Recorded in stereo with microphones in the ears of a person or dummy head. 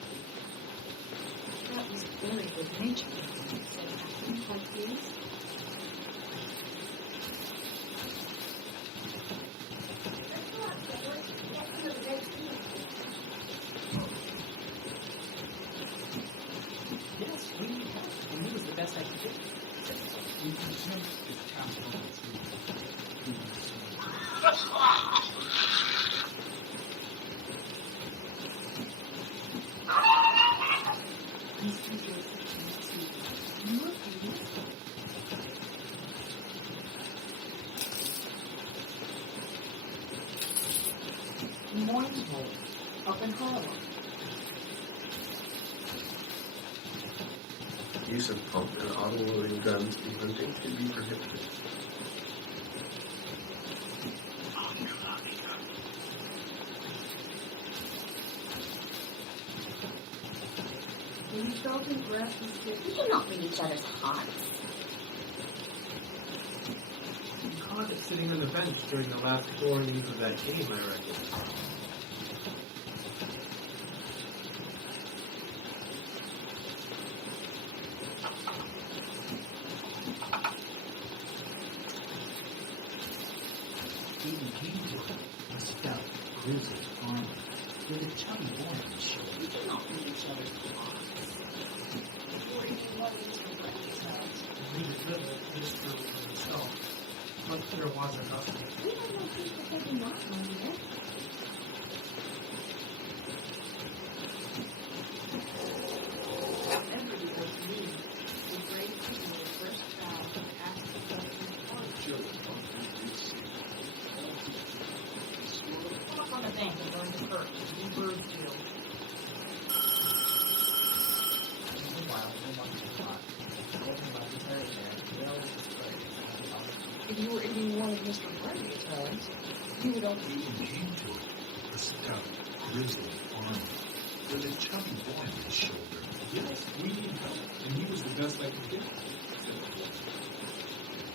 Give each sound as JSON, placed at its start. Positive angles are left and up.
{"t": 1.6, "sound": "a woman speaking", "side_deg": 40, "distance_m": 1.2}
{"t": 10.3, "sound": "a woman speaking", "side_deg": -40, "distance_m": 1.4}
{"t": 13.9, "sound": "a cough", "side_deg": -80, "distance_m": 1.2}
{"t": 17.1, "sound": "a man speaking", "side_deg": 45, "distance_m": 0.8}
{"t": 20.4, "sound": "a man speaking", "side_deg": 50, "distance_m": 1.2}
{"t": 24.0, "sound": "a cough", "side_deg": 60, "distance_m": 0.6}
{"t": 29.9, "sound": "a scream", "side_deg": -75, "distance_m": 0.9}
{"t": 31.6, "sound": "a woman speaking", "side_deg": -30, "distance_m": 1.6}
{"t": 37.8, "sound": "cutlery clinking", "side_deg": 50, "distance_m": 0.8}
{"t": 41.7, "sound": "a woman speaking", "side_deg": -15, "distance_m": 1.2}
{"t": 48.1, "sound": "a man speaking", "side_deg": 60, "distance_m": 0.9}
{"t": 54.5, "sound": "whispering", "side_deg": -10, "distance_m": 0.7}
{"t": 61.3, "sound": "a woman speaking", "side_deg": -15, "distance_m": 0.7}
{"t": 62.8, "sound": "a woman speaking", "side_deg": 25, "distance_m": 0.6}
{"t": 67.5, "sound": "a man speaking", "side_deg": -15, "distance_m": 0.5}
{"t": 71.3, "sound": "an explosion", "side_deg": 20, "distance_m": 0.6}
{"t": 78.2, "sound": "a running tap", "side_deg": -35, "distance_m": 1.6}
{"t": 84.2, "sound": "a man speaking", "side_deg": -55, "distance_m": 0.5}
{"t": 89.4, "sound": "a woman speaking", "side_deg": -55, "distance_m": 0.5}
{"t": 92.3, "sound": "a woman speaking", "side_deg": -60, "distance_m": 1.2}
{"t": 94.6, "sound": "a man speaking", "side_deg": -70, "distance_m": 1.3}
{"t": 98.8, "sound": "a woman speaking", "side_deg": 70, "distance_m": 0.9}
{"t": 105.3, "sound": "keys jangling", "side_deg": 70, "distance_m": 0.9}
{"t": 106.9, "sound": "a woman speaking", "side_deg": -45, "distance_m": 1.3}
{"t": 111.7, "sound": "a man speaking", "side_deg": -30, "distance_m": 1.0}
{"t": 116.1, "sound": "a woman speaking", "side_deg": -30, "distance_m": 1.4}
{"t": 119.7, "sound": "a phone ringing", "side_deg": -55, "distance_m": 0.9}
{"t": 121.7, "sound": "a man speaking", "side_deg": 45, "distance_m": 1.2}
{"t": 127.1, "sound": "a woman speaking", "side_deg": 20, "distance_m": 0.9}
{"t": 130.3, "sound": "a man speaking", "side_deg": -40, "distance_m": 1.3}
{"t": 136.2, "sound": "a man speaking", "side_deg": -30, "distance_m": 1.1}